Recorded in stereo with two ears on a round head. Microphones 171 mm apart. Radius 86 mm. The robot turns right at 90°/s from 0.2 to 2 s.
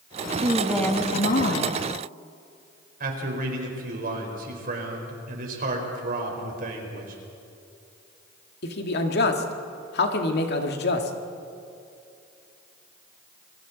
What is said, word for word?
He had not. After reading a few lines, he frowned, and his heart throbbed with anguish. If he be unjust, how can he make others just?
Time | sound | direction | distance
0.4 | a woman speaking | 30° right | 2 m
3.0 | a man speaking | 50° right (ahead or behind) | 4.5 m
8.6 | a man speaking | 60° left (ahead or behind) | 2 m